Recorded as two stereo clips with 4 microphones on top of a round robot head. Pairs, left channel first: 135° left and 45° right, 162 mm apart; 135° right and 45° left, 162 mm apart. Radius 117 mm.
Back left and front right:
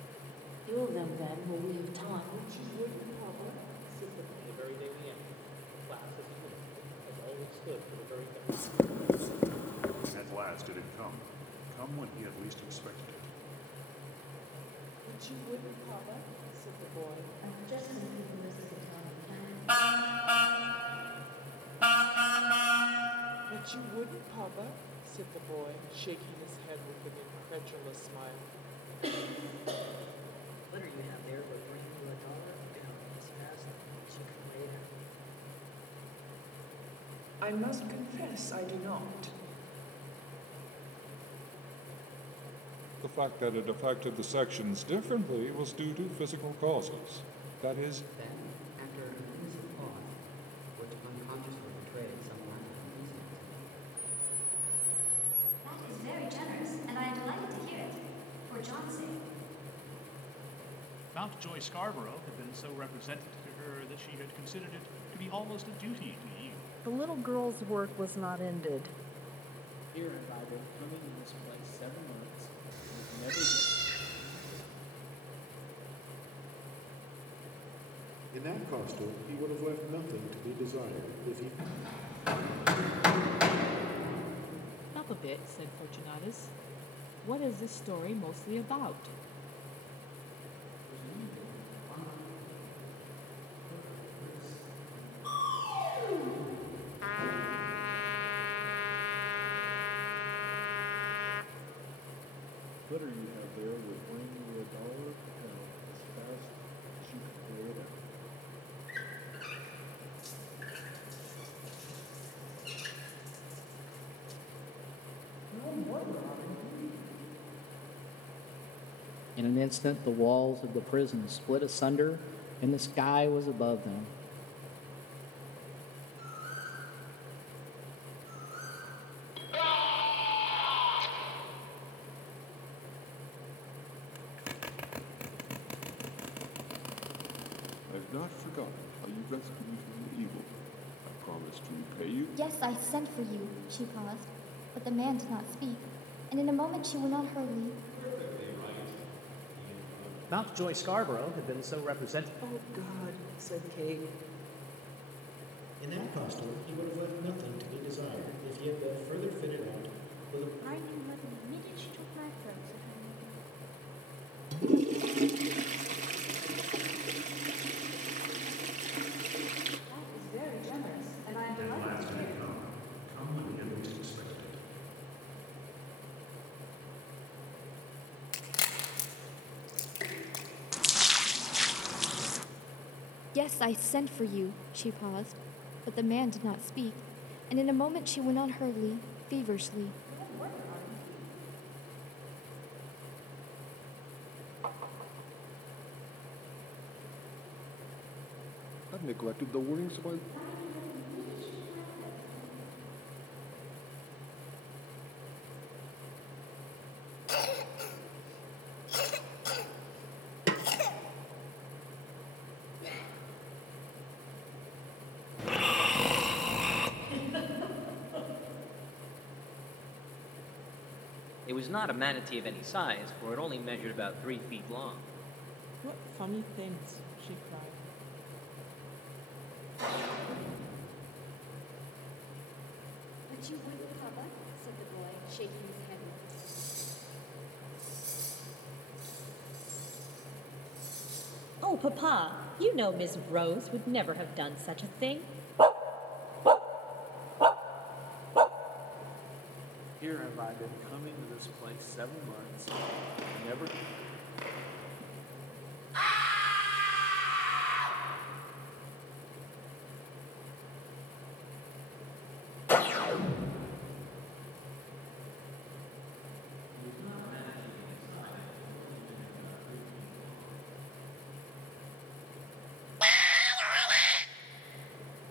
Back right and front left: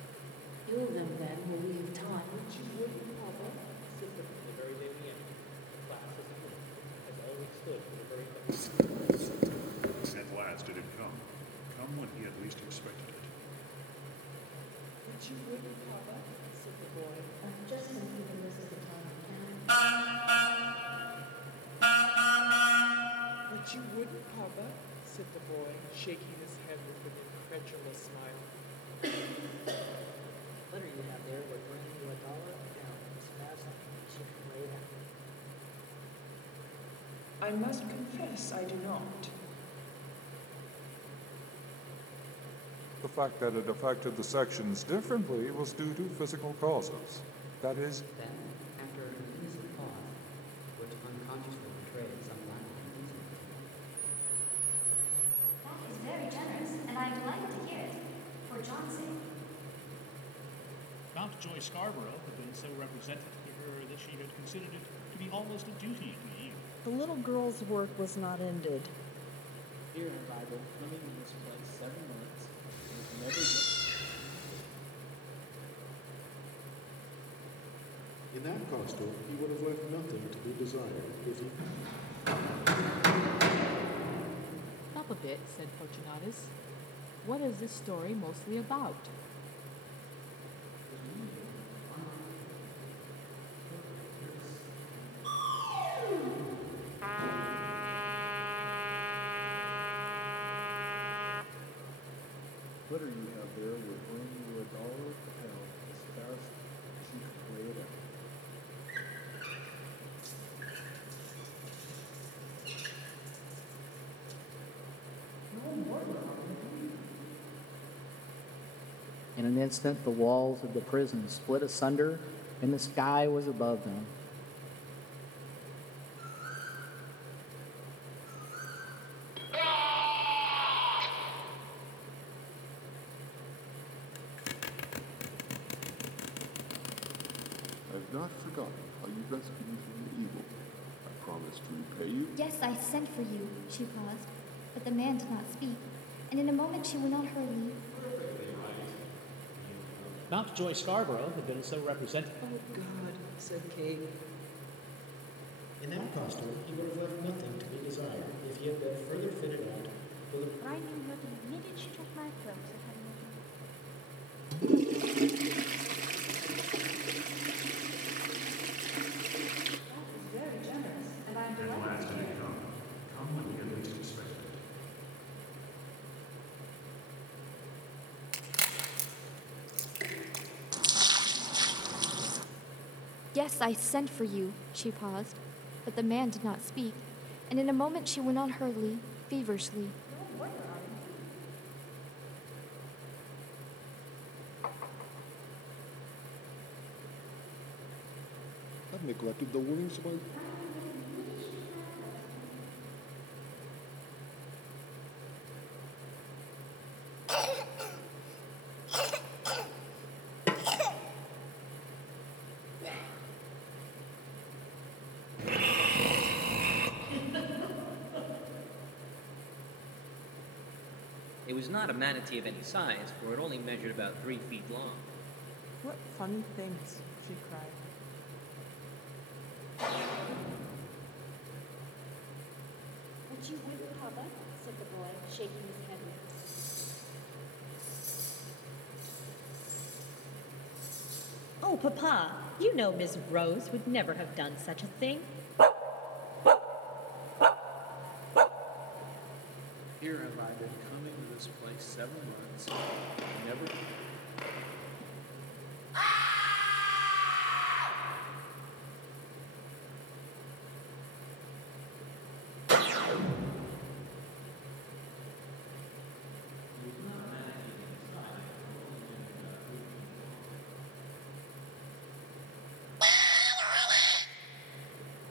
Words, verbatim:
Few of them then will leave town, which is really important. From the very day we entered, the class as a group has always stood for the very best. At last it had come. Come when he had least expected it. Which you wouldn't, Papa, said the boy. I'm just thinking this is a town of town. But you wouldn't, Papa, said the boy, shaking his head with an incredulous smile. Letter you have there will bring you a dollar down as fast as you can lay it out. I must confess I do not. The fact that it affected the sections differently was due to physical causes. That is, then, after an instant pause, which unconsciously betrayed some line of uneasiness. That is very generous, and I am delighted to hear it, for John's sake. Mountjoy Scarborough had been so representative to her that she had considered it to be almost a duty to me. The little girl's work was not ended. Here have I been coming to this place seven months, and never yet. In that costume, he would have left nothing to be desired if he... Stop a bit, said Fortunatus. What is this story mostly about? Letter you have there would bring you a dollar a pound as fast as you can lay it out. No more indeed. In an instant, the walls of the prison split asunder, and the sky was above them. Not forgotten how you rescued me from the evil. I promised to repay you. Yes, I sent for you, she paused, but the man did not speak, and in a moment she went on her leave. Perfectly right. Mountjoy Scarborough had been so representative. Oh, God, said Kate. In that costume, he would have left nothing to be desired if he had been further fitted out with a... Are you living miniature markers? Yes, I sent for you, she paused, but the man did not speak, and in a moment she went on hurriedly, feverishly. I've neglected the warnings of my... It was not a manatee of any size, for it only measured about three feet long. What funny things, she cried. But you wouldn't, Papa, said the boy, shaking his head. Oh, Papa, you know Miss Rose would never have done such a thing. Here have I been coming to this place seven months, never...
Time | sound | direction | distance
0.7 | a woman speaking | 35° left | 2.5 m
2.3 | a woman speaking | 75° right | 3.5 m
4.4 | a man speaking | 95° right | 1.8 m
8.5 | writing | 55° left | 1.3 m
10.1 | a man speaking | 25° left | 2 m
15.1 | a woman speaking | 20° left | 3 m
17.4 | a woman speaking | 10° right | 4 m
19.7 | a car horn | 35° left | 4.5 m
23.5 | a woman speaking | 105° right | 1.3 m
29.0 | a cough | 5° left | 3 m
30.7 | a man speaking | 100° left | 3 m
37.4 | a woman speaking | 85° right | 2.5 m
43.0 | a man speaking | 20° right | 1.0 m
48.1 | a man speaking | 80° right | 4 m
54.0 | a camera shutter | 35° left | 2.0 m
55.6 | a woman speaking | 30° right | 8 m
61.1 | a man speaking | 145° right | 1.4 m
66.8 | a woman speaking | 120° right | 0.7 m
69.9 | a man speaking | 90° left | 1.9 m
72.7 | a cat meowing | 70° right | 3.5 m
78.3 | a man speaking | 75° right | 2.5 m
81.6 | hammering | 40° left | 4 m
85.0 | a woman speaking | 170° left | 0.6 m
90.9 | a man speaking | 40° left | 7 m
95.2 | crushing | 35° left | 8 m
97.0 | a trumpet | 125° left | 0.6 m
102.9 | a man speaking | 70° right | 1.4 m
108.9 | a squeak | 45° left | 3.5 m
115.5 | a woman speaking | 60° left | 4.5 m
119.4 | a man speaking | 155° left | 0.5 m
126.2 | a bird | 10° left | 5 m
129.4 | a scream | 80° left | 6 m
134.2 | a zipper | 125° right | 0.8 m
137.9 | a man speaking | 100° left | 1.4 m
142.4 | a woman speaking | 110° right | 1.8 m
147.9 | a man speaking | 65° right | 9 m
150.3 | a man speaking | 15° left | 1.1 m
152.4 | a woman speaking | 30° left | 2.5 m
155.8 | a man speaking | 85° right | 4.5 m
160.6 | a woman speaking | 50° right | 2.5 m
164.5 | a toilet flushing | straight ahead | 0.5 m
169.9 | a woman speaking | 65° left | 3 m
171.6 | a man speaking | 65° right | 9 m
178.3 | a crack | 70° left | 3 m
180.7 | a splash | 40° left | 1.0 m
183.3 | a woman speaking | 130° left | 0.5 m
190.1 | a woman speaking | 55° right | 5 m
194.6 | tapping | 100° right | 0.6 m
198.9 | a man speaking | 150° right | 0.8 m
200.3 | a woman speaking | 5° left | 9.5 m
207.3 | a cough | 130° left | 1.6 m
210.5 | a snare drum | 55° right | 0.7 m
212.8 | whispering | 120° left | 3 m
215.4 | snoring | 45° left | 1.5 m
217.0 | a giggle | 30° left | 6.5 m
221.5 | a man speaking | 50° left | 1.4 m
225.8 | a woman speaking | 75° right | 1.2 m
229.8 | a whoosh | 50° right | 7.5 m
233.3 | a woman speaking | 100° left | 3 m
236.3 | cutlery clinking | 25° right | 7.5 m
241.6 | a woman speaking | 100° right | 0.9 m
245.6 | a dog barking | 20° left | 0.6 m
250.0 | a man speaking | 30° left | 2.0 m
252.7 | a gunshot | 50° right | 8.5 m
255.9 | a scream | 25° right | 6 m
262.7 | a whoosh | 55° left | 1.2 m
266.7 | a man speaking | 80° right | 8 m
273.0 | a shout | 25° left | 0.6 m